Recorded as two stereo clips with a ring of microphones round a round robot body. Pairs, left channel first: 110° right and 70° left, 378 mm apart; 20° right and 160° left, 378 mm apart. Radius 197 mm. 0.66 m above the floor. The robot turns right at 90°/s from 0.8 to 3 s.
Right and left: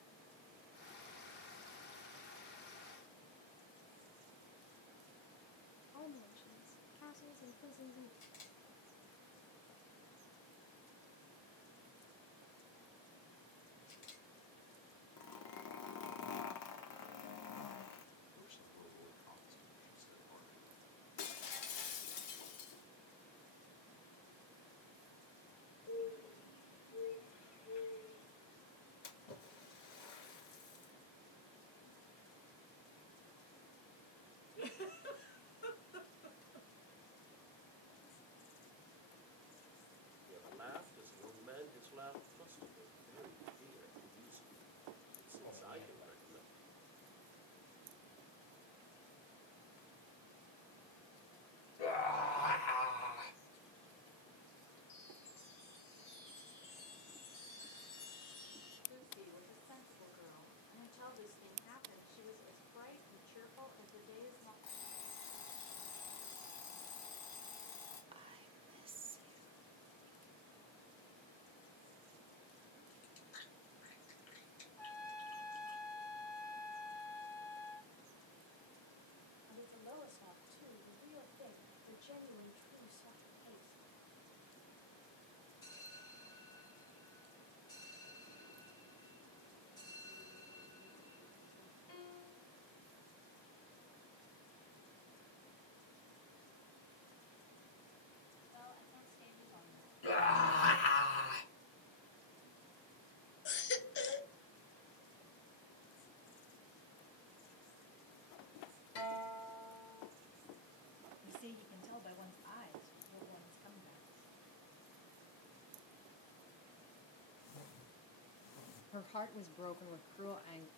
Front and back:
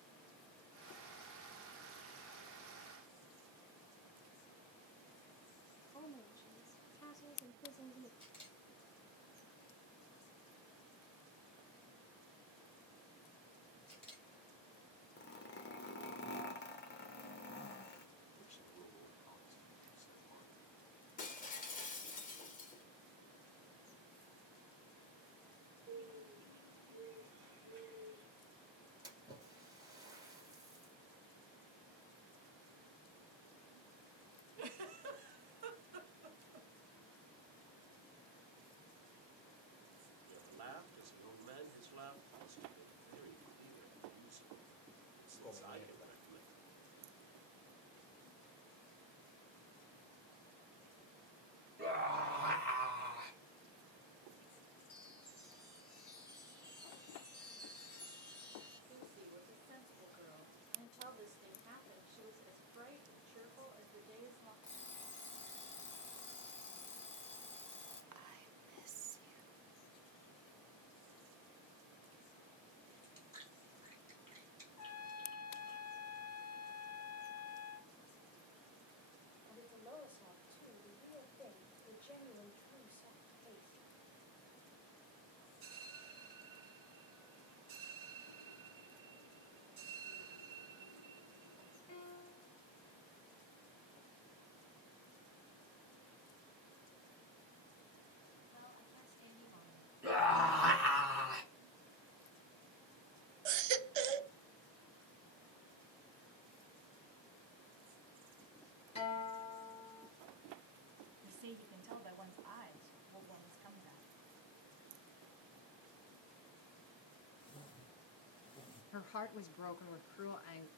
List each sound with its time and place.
5.9 s a woman speaking: 100° right, 1.0 m
8.2 s a camera shutter: 110° right, 4 m
15.2 s a zipper: 85° right, 1.1 m
18.4 s a man speaking: 95° right, 2.5 m
21.2 s breaking glass: 95° right, 1.5 m
25.9 s a bird: 140° right, 1.6 m
29.0 s a splash: 120° right, 1.8 m
34.6 s a giggle: 175° right, 1.1 m
40.3 s a man speaking: 150° left, 1.7 m
45.4 s a man speaking: 105° right, 2.5 m
51.8 s a scream: 125° right, 3 m
54.9 s a chime: 85° right, 4 m
58.9 s a woman speaking: 130° right, 2 m
64.6 s an alarm clock: 85° right, 2.5 m
68.1 s whispering: 140° left, 1.1 m
72.9 s chewing: 120° right, 3.5 m
74.8 s a trumpet: 35° right, 1.1 m
79.5 s a woman speaking: 110° right, 4 m
85.6 s a bell: 170° left, 1.3 m
91.9 s a piano: 100° right, 3.5 m
98.5 s a woman speaking: 95° right, 5 m
100.0 s a scream: 115° right, 4 m
103.5 s a baby crying: 175° right, 0.6 m
109.0 s a guitar: 95° right, 3.5 m
111.2 s a woman speaking: straight behind, 1.9 m
117.4 s a whoosh: 95° right, 0.9 m
118.9 s a woman speaking: 45° right, 0.6 m